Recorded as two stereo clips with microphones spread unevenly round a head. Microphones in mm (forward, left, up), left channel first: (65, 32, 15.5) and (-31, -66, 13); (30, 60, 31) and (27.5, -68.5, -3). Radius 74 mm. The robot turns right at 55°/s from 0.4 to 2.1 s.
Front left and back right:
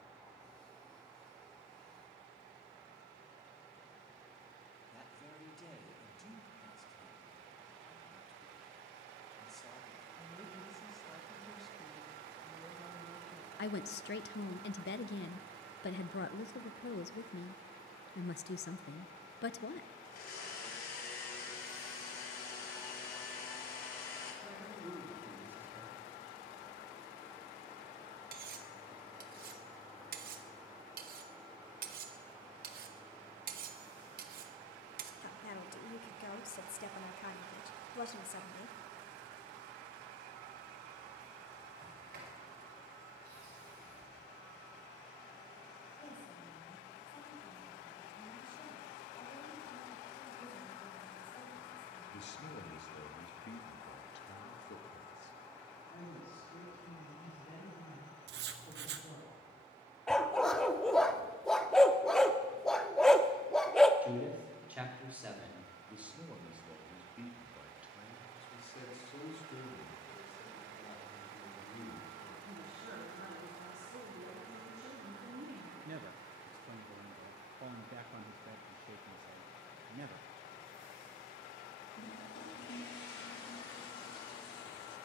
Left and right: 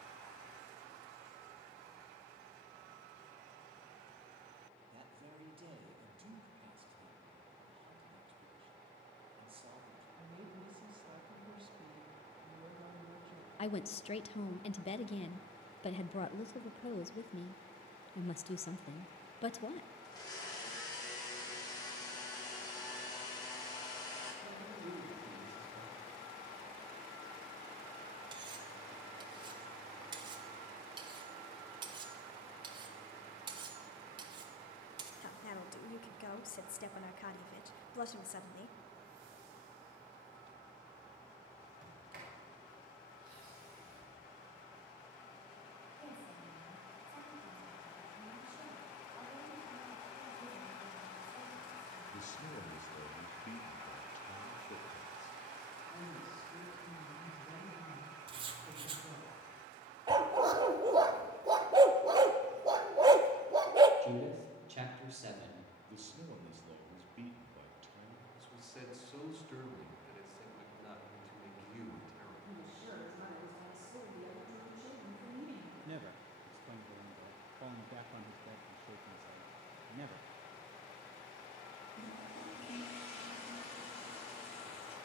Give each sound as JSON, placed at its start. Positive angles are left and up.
{"t": 4.9, "sound": "a man speaking", "azimuth_deg": -40, "distance_m": 2.5}
{"t": 10.2, "sound": "a woman speaking", "azimuth_deg": -40, "distance_m": 2.5}
{"t": 13.6, "sound": "a woman speaking", "azimuth_deg": 55, "distance_m": 0.6}
{"t": 20.0, "sound": "a blender", "azimuth_deg": 30, "distance_m": 4.0}
{"t": 24.4, "sound": "a man speaking", "azimuth_deg": -60, "distance_m": 3.0}
{"t": 28.3, "sound": "cutlery clinking", "azimuth_deg": -155, "distance_m": 0.9}
{"t": 35.2, "sound": "a woman speaking", "azimuth_deg": 70, "distance_m": 1.0}
{"t": 41.8, "sound": "a sliding door", "azimuth_deg": -125, "distance_m": 5.0}
{"t": 46.0, "sound": "a woman speaking", "azimuth_deg": -10, "distance_m": 7.0}
{"t": 52.1, "sound": "a man speaking", "azimuth_deg": 65, "distance_m": 1.5}
{"t": 55.9, "sound": "a woman speaking", "azimuth_deg": -5, "distance_m": 4.5}
{"t": 58.3, "sound": "writing", "azimuth_deg": -155, "distance_m": 1.1}
{"t": 60.1, "sound": "a dog barking", "azimuth_deg": -35, "distance_m": 0.9}
{"t": 64.0, "sound": "a man speaking", "azimuth_deg": -55, "distance_m": 3.5}
{"t": 65.9, "sound": "a man speaking", "azimuth_deg": -55, "distance_m": 2.0}
{"t": 68.3, "sound": "a man speaking", "azimuth_deg": 0, "distance_m": 3.5}
{"t": 72.5, "sound": "a woman speaking", "azimuth_deg": -135, "distance_m": 2.5}
{"t": 75.8, "sound": "a man speaking", "azimuth_deg": -115, "distance_m": 0.6}
{"t": 82.0, "sound": "a toilet flushing", "azimuth_deg": 50, "distance_m": 7.5}